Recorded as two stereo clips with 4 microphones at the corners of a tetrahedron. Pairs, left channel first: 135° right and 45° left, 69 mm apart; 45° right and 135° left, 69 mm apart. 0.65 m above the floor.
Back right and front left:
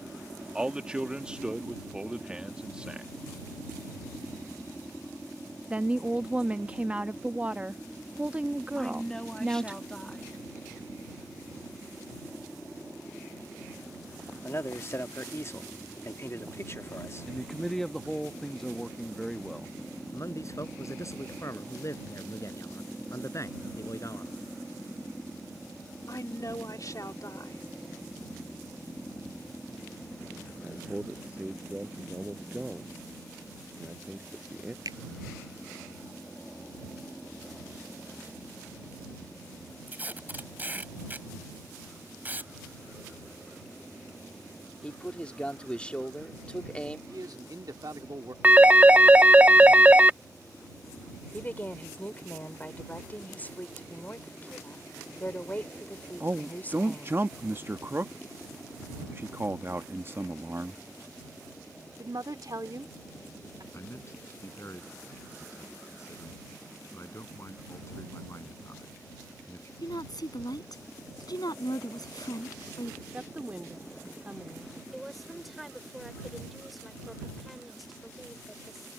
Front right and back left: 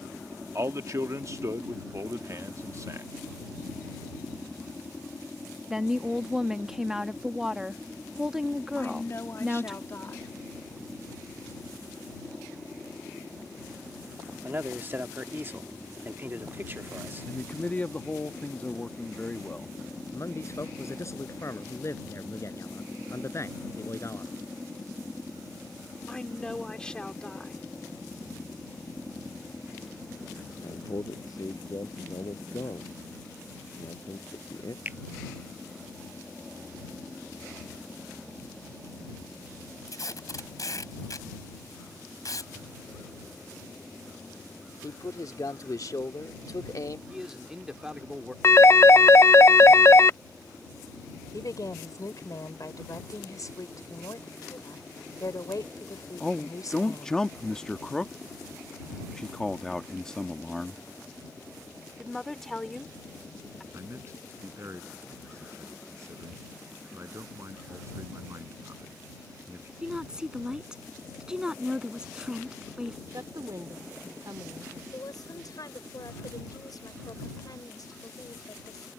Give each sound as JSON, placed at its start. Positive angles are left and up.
{"t": 0.6, "sound": "a man speaking", "azimuth_deg": 120}
{"t": 5.7, "sound": "a woman speaking", "azimuth_deg": 65}
{"t": 8.8, "sound": "a woman speaking", "azimuth_deg": -60}
{"t": 14.4, "sound": "a man speaking", "azimuth_deg": -175}
{"t": 17.3, "sound": "a man speaking", "azimuth_deg": -60}
{"t": 20.1, "sound": "a man speaking", "azimuth_deg": -95}
{"t": 26.1, "sound": "a woman speaking", "azimuth_deg": -120}
{"t": 30.6, "sound": "a man speaking", "azimuth_deg": -25}
{"t": 34.9, "sound": "a finger snap", "azimuth_deg": 70}
{"t": 39.9, "sound": "tape being pulled", "azimuth_deg": -15}
{"t": 44.8, "sound": "a man speaking", "azimuth_deg": -60}
{"t": 47.1, "sound": "a man speaking", "azimuth_deg": 55}
{"t": 48.4, "sound": "a phone ringing", "azimuth_deg": -15}
{"t": 51.3, "sound": "a woman speaking", "azimuth_deg": -70}
{"t": 56.2, "sound": "a man speaking", "azimuth_deg": 25}
{"t": 62.0, "sound": "a woman speaking", "azimuth_deg": 40}
{"t": 63.7, "sound": "a man speaking", "azimuth_deg": 180}
{"t": 69.8, "sound": "a woman speaking", "azimuth_deg": -150}
{"t": 73.1, "sound": "a woman speaking", "azimuth_deg": 110}
{"t": 74.9, "sound": "a woman speaking", "azimuth_deg": -45}